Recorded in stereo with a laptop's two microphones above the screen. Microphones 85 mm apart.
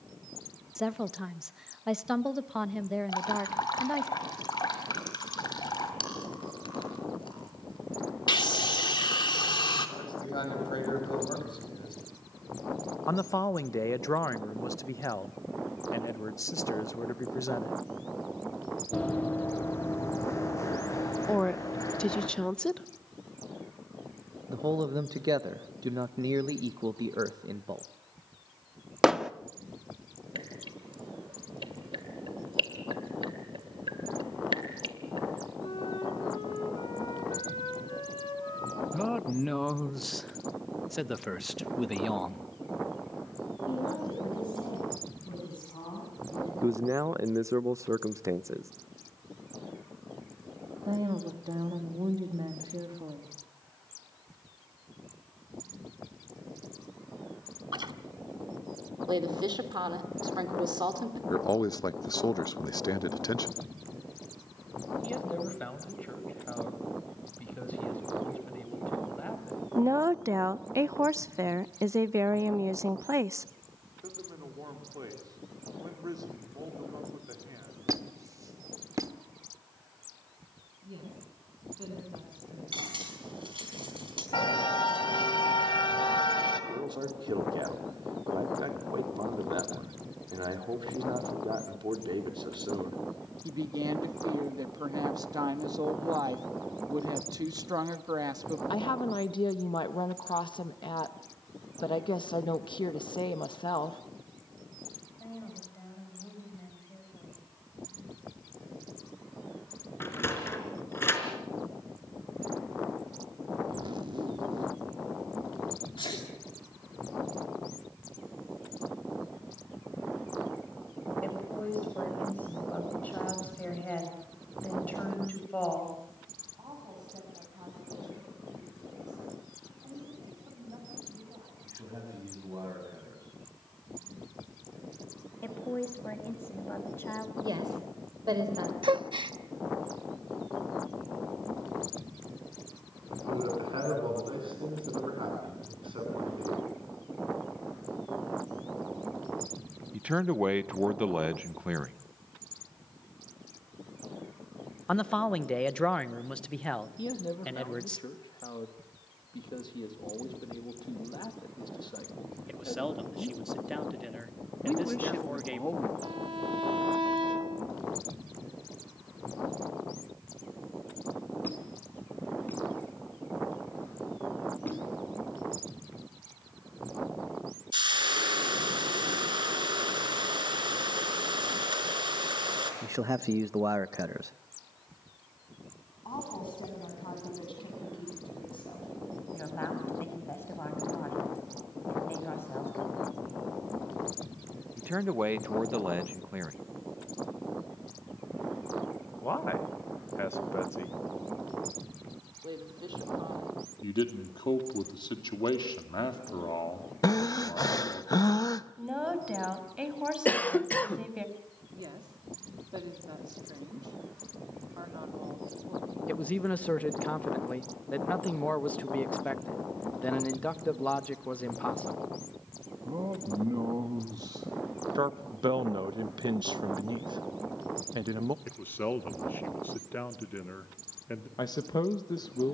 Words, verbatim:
Several times I stumbled upon him there in the dark, and I I'm afraid of the emergency. On the following day, a drawing room was to be held, and Edward's sisters were to be presented. Or did you chance it? The whole of them together do not nearly equal the earth in bulk. God knows, said the first with a yawn. He was now in miserable circumstances. Thane looked down on the wounded man tearfully. Lay the fish upon it, sprinkle with salt and pepper. They're always like the soldiers when they stand at attention. He has never found a church, however, because he has always been able to laugh at it. No doubt, a horse fair is a very amusing place. Put them in a warm place. When risen, mold them up with the hand. Yes, but if that's true. Girls are kill cattle, but I've gotten quite fond of that one, and I hope she's not forgotten poor David so soon. He began to fear that perhaps Dinah's old wife would have too strong a grasp of... I have an idea you might run across him at, but I guess I don't care to say myself. It poised for an instant above the child's fair head, then turned to fall. Awful step that Patrick took a few weeks ago, and he didn't put nothing to the water. You shall have to use the wire cutters. It poised for an instant above the child. Yes, but is that... Put it at the head of all the nice things that ever happened, except my baby. He turned away toward the ledge and clearing. On the following day, a drawing room was to be held. He has never and Edward's church, however, because he has always been able to laugh at his disciples. It was seldom that she would sit down to dinner, and we this therefore gave... Always... You shall have to use the wire cutters. Awful step that Pavlovich took for keeping to himself. We are bound to make the best of our new audience and make ourselves comfortable. He turned away toward the ledge and clearing. Why? Asked Betsy. Lay the fish upon it. You didn't cope with the situation after all. No doubt, a horse is a very... Yes, but is that strange? Are not all equal? It was even asserted confidently that nothing more was to be expected, that an inductive logic was impossible. God knows. Sharp bell note impinged from beneath, and in a moment it was seldom that she would sit down to dinner, and I suppose this will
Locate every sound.
0.8 s a woman speaking: 10° right (ahead or behind), 0.6 m
3.1 s dripping: 55° left (ahead or behind), 4.5 m
6.0 s chewing: 80° left, 4.5 m
8.3 s a scream: 65° left (ahead or behind), 3 m
10.0 s a man speaking: 65° left (ahead or behind), 6.5 m
13.1 s a man speaking: 35° left (ahead or behind), 0.7 m
18.9 s running footsteps: 15° left (ahead or behind), 1.5 m; by 22.3 s 40° left (ahead or behind), 4.5 m
21.3 s a woman speaking: 10° left (ahead or behind), 0.7 m
24.5 s a man speaking: 50° right (ahead or behind), 0.7 m
29.0 s hammering: 5° right (ahead or behind), 1.1 m
30.4 s dripping: 85° right, 2 m
35.6 s a flute: 80° left, 3.5 m
38.9 s a man speaking: centre (ahead or behind), 0.9 m
43.7 s a woman speaking: 75° left (ahead or behind), 7.5 m
46.6 s a man speaking: 40° right (ahead or behind), 0.6 m
50.9 s a woman speaking: 60° right (ahead or behind), 2 m
57.7 s chewing: 60° right (ahead or behind), 1.4 m
59.1 s a woman speaking: 60° right (ahead or behind), 3 m
61.3 s a man speaking: 50° left (ahead or behind), 0.5 m
65.0 s a man speaking: 20° left (ahead or behind), 4 m
69.8 s a woman speaking: 35° right (ahead or behind), 0.5 m
74.0 s a man speaking: 50° right (ahead or behind), 3 m
77.9 s a squeak: 40° right (ahead or behind), 1.2 m
80.8 s a woman speaking: 75° right (ahead or behind), 9 m
82.7 s cutlery clinking: 80° right, 5.5 m
84.3 s a car horn: 75° left (ahead or behind), 2.5 m
86.7 s a man speaking: 65° right (ahead or behind), 3 m
93.4 s a woman speaking: 50° right (ahead or behind), 1.5 m
98.7 s a woman speaking: 70° left (ahead or behind), 0.9 m
105.2 s a woman speaking: 35° left (ahead or behind), 6.5 m
110.0 s a sliding door: 30° left (ahead or behind), 4.5 m
113.7 s a zipper: 65° right (ahead or behind), 1.3 m
116.0 s a sneeze: 75° left (ahead or behind), 3 m
121.2 s a woman speaking: 20° left (ahead or behind), 6.5 m
126.6 s a woman speaking: 55° right (ahead or behind), 7.5 m
131.6 s a man speaking: 35° right (ahead or behind), 6.5 m
135.4 s a woman speaking: 25° left (ahead or behind), 2 m
137.4 s a woman speaking: 55° right (ahead or behind), 4 m
138.8 s a gasp: 75° right (ahead or behind), 0.7 m
143.1 s a man speaking: 85° right, 9.5 m
149.9 s a man speaking: 15° right (ahead or behind), 0.7 m
154.9 s a man speaking: 10° left (ahead or behind), 0.9 m
157.0 s a man speaking: 60° left (ahead or behind), 1.8 m
162.5 s a man speaking: 5° right (ahead or behind), 1.9 m
164.6 s a woman speaking: 20° left (ahead or behind), 1.3 m
166.0 s a violin: 75° right (ahead or behind), 2 m
171.4 s a squeak: 20° left (ahead or behind), 6.5 m
177.7 s frying: 65° right (ahead or behind), 3.5 m
182.8 s a man speaking: 40° right (ahead or behind), 0.6 m
186.1 s a woman speaking: 80° left, 10 m
189.3 s a woman speaking: 25° left (ahead or behind), 5.5 m
194.8 s a man speaking: 25° right (ahead or behind), 0.7 m
199.2 s a man speaking: 30° left (ahead or behind), 0.8 m
202.4 s a woman speaking: 65° right (ahead or behind), 2.5 m
203.8 s a man speaking: 65° left (ahead or behind), 2.5 m
207.0 s breathing: 45° left (ahead or behind), 0.6 m
208.8 s a woman speaking: 10° right (ahead or behind), 5 m
210.2 s a cough: 20° left (ahead or behind), 0.8 m
211.7 s a woman speaking: 60° right (ahead or behind), 2.5 m
216.1 s a man speaking: 15° left (ahead or behind), 0.8 m
222.8 s a man speaking: 50° right (ahead or behind), 1.5 m
224.9 s a man speaking: 65° right (ahead or behind), 0.6 m
228.4 s a man speaking: 20° left (ahead or behind), 0.8 m
231.4 s a man speaking: 50° left (ahead or behind), 1.1 m